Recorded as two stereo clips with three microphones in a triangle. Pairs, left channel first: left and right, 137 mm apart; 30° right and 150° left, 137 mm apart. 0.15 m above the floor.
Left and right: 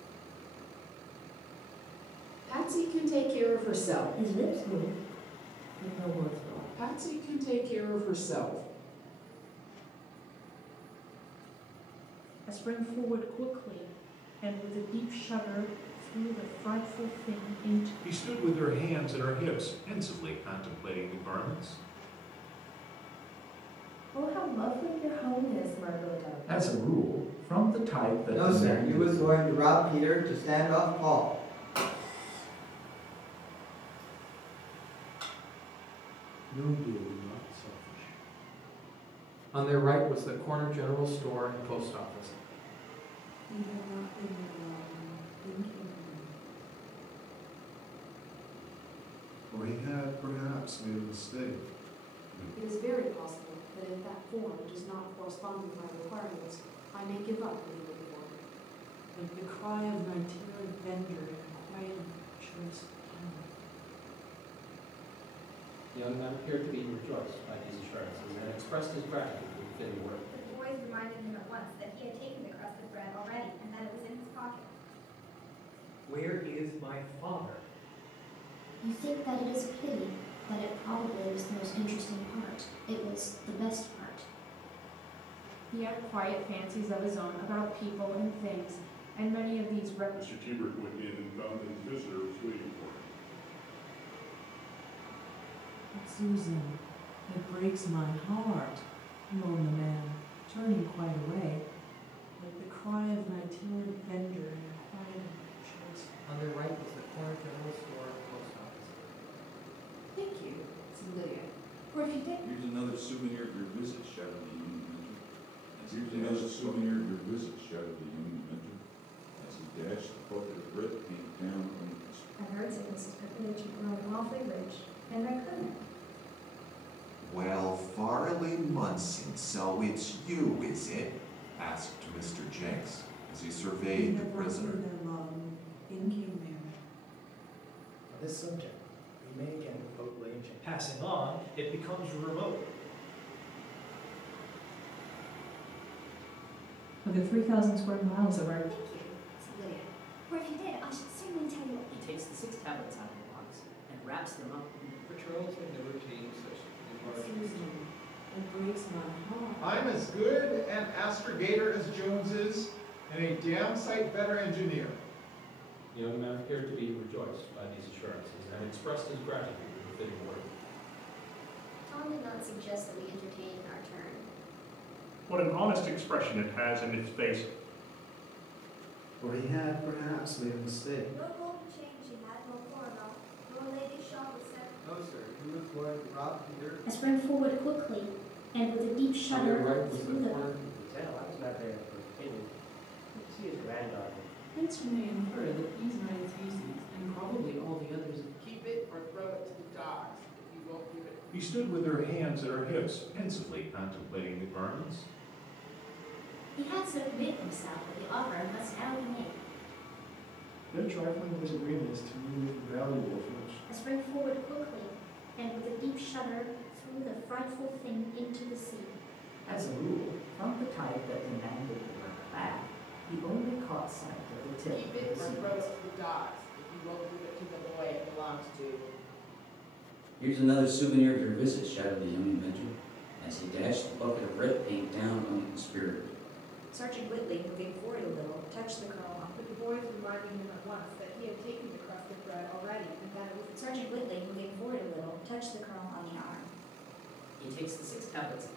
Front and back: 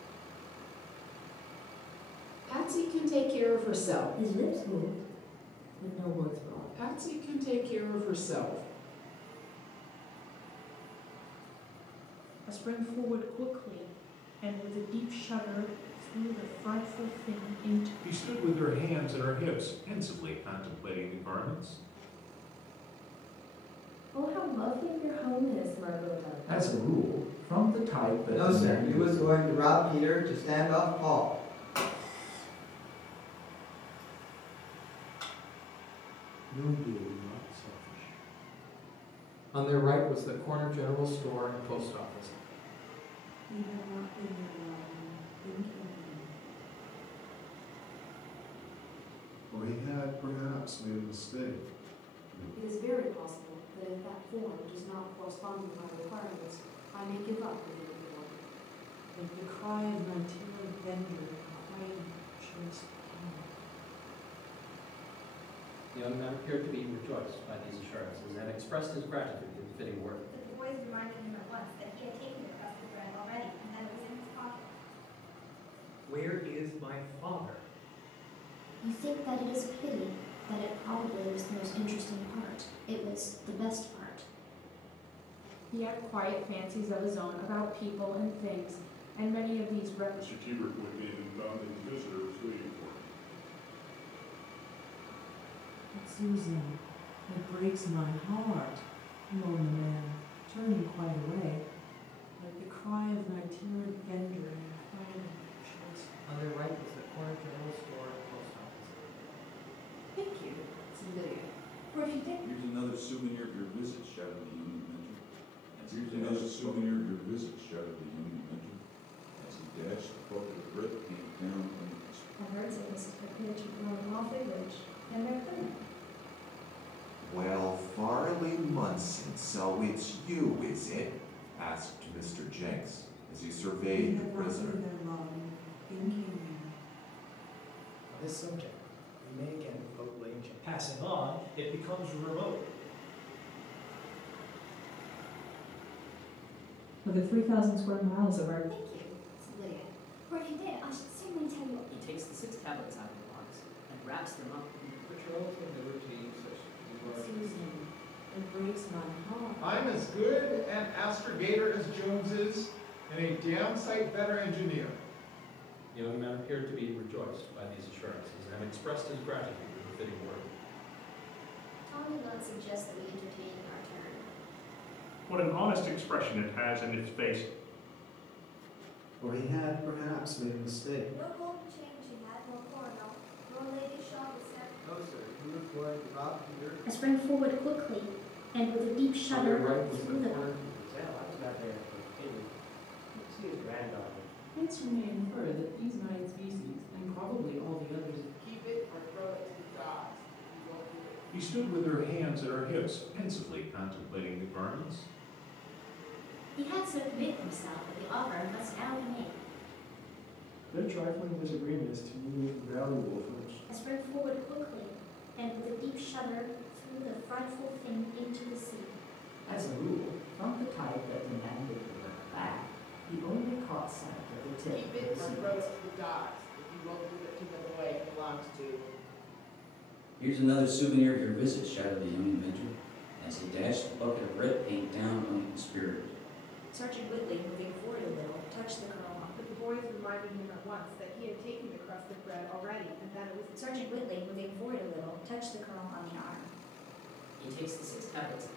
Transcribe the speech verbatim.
Patsy can take care of herself. His lips moved, with no words brought. Patsy can take care of herself. I sprang forward quickly, and with a deep shudder, threw the frightful thing into... He stood with her hands at her hips, pensively contemplating the garments. Oh, how lovely your home is, Margot. As a rule, from the type that... No, sir, he was going to rob Peter to stand off Paul. No deal, not selfish. On their right was the corner general store and post office. You have not been there long, or he had perhaps made a mistake. It is very possible that if that form does not correspond with my requirements, I may give up with the form. Like the cry of an artillery vendor in a quiet choice town. The young man appeared to be rejoiced by these assurances and expressed his gratitude for the fitting word. The boys reminded him at once that he had taken the crust of bread already and that it was in his pocket. Where is my father? You think that it is a pity, but it probably was the most interesting part. It was the best part. He had quiet fancies of his own about people and things, and many of these rep- Mister Tibert went in and found that the visitor was waiting for him. But Susan, it breaks my heart, moaned the man, turning quite away, like the cry of an itinerant vendor in a quiet church. On their right was the corner general store and post office. Thank you, Cecilia. For if you didn't... Here's another souvenir of your visit, shouted the Union Mentor. Here's another souvenir of your visit, shouted the Union Mentor. As he dashed the bucket of bread came down on his... I heard that Missus Pipitch had grown awfully rich, and I couldn't. Well, Farley Munson, so it's you, is it? Asked Mister Jenks as he surveyed the prisoner. Thinking there. On this subject, we may again quote William Jenks. Passing on, it becomes remote. Of the three thousand square miles of our... Thank you, said Lydia. For if you did, I should certainly tell you... He takes the six tablets out of the box and wraps them up. Patrols have never changed such Susan, it breaks my heart. I'm as good an astrogator as Jones is, and a damn sight better engineer. The young man appeared to be rejoiced by these assurances and expressed his gratitude for the fitting word. Tom did not suggest that we entertain in our turn. What an honest expression it has in its face. Or he had perhaps made a mistake. No golden change he had, no coronal, no lady shop was set. No, sir, he was going to rob Peter. I sprang forward quickly, and with a deep shudder, right through the... Well, I was not there for Peter. You see his granddaughter. Hence we may infer that these nine species, and probably all the others, keep it or throw it to the dogs. If you won't keep it. He stood with her hands at her hips, pensively contemplating the garments. He had so committed himself that the offer must now be made. Their trifling disagreement is to me valuable for us. I sprang forward quickly, and with a deep shudder, threw the frightful thing into the sea. As a rule, from the type that demanded the work back, he only caught sight of the tip. Keep it or throw it to the dogs, if you won't give it to them the way it belongs to. Here's another souvenir of your visit, shouted the young inventor, as he dashed the bucket of red paint down on the conspirator. Sergeant Whitley, moving forward a little, touched the colonel, but the boys reminded him at once that he had taken the crust of bread already, and that it was... Sergeant Whitley, moving forward a little, touched the colonel on the arm. He takes the six tablets.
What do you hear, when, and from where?
2.5 s a woman speaking: 130° right, 1.3 m
4.2 s a woman speaking: 35° right, 1.5 m
6.8 s a woman speaking: 45° left, 1.5 m
12.5 s a woman speaking: 65° left, 1.1 m
18.0 s a man speaking: 175° right, 1.1 m
24.1 s a woman speaking: 120° left, 1.1 m
26.5 s a man speaking: 170° left, 1.3 m
28.3 s a man speaking: 60° right, 1.9 m
31.8 s a crack: 80° right, 1.6 m
36.5 s a man speaking: 85° right, 1.7 m
39.5 s a man speaking: 20° right, 1.2 m
43.5 s a woman speaking: 75° right, 1.8 m
49.5 s a man speaking: 40° right, 1.3 m
52.6 s a woman speaking: 20° left, 1.4 m
59.1 s a woman speaking: 140° left, 1.2 m
65.9 s a man speaking: 110° right, 2 m
70.3 s a woman speaking: 45° right, 1.6 m
76.1 s a man speaking: 50° left, 1.9 m
78.8 s a woman speaking: 95° left, 1.2 m
85.7 s a woman speaking: 55° right, 1.1 m
90.2 s a man speaking: 125° left, 1.4 m
95.9 s a woman speaking: 170° right, 1.4 m
102.4 s a woman speaking: 85° right, 1.1 m
106.3 s a man speaking: 145° right, 1.5 m
110.2 s a woman speaking: 115° left, 1.8 m
112.4 s a man speaking: 45° right, 1.0 m
115.9 s a man speaking: 85° left, 1.9 m
122.4 s a woman speaking: 25° right, 1.4 m
127.2 s a man speaking: straight ahead, 1.0 m
133.9 s a woman speaking: 125° left, 1.3 m
138.1 s a man speaking: 125° right, 1.4 m
140.6 s a man speaking: 150° left, 1.2 m
147.1 s a woman speaking: 10° left, 1.0 m
148.7 s a woman speaking: 170° left, 1.2 m
151.9 s a man speaking: 55° right, 1.0 m
155.1 s a man speaking: 10° left, 1.1 m
157.0 s a woman speaking: 90° left, 2.0 m
159.6 s a woman speaking: 35° left, 1.5 m
165.9 s a man speaking: 55° left, 1.6 m
171.9 s a woman speaking: 15° right, 1.4 m
175.3 s a man speaking: 75° right, 1.0 m
179.2 s a man speaking: 110° left, 1.8 m
181.1 s a woman speaking: 40° right, 1.7 m
184.8 s a man speaking: 150° right, 1.5 m
186.9 s a woman speaking: 70° left, 1.5 m
189.3 s a man speaking: 105° right, 1.4 m
190.6 s a man speaking: 65° left, 1.3 m
194.6 s a woman speaking: 175° left, 1.1 m
198.4 s a woman speaking: 10° left, 1.1 m
201.3 s a man speaking: 55° left, 1.5 m
206.6 s a woman speaking: 60° left, 1.8 m
210.7 s a man speaking: 40° right, 1.3 m
213.7 s a woman speaking: 110° left, 1.5 m
219.5 s a man speaking: 40° right, 1.8 m
224.7 s a woman speaking: 70° left, 1.9 m
230.2 s a man speaking: 70° right, 2 m
236.7 s a woman speaking: 35° right, 1.3 m
239.4 s a woman speaking: 115° right, 2 m
243.6 s a woman speaking: 95° left, 1.9 m
247.4 s a man speaking: 130° left, 1.8 m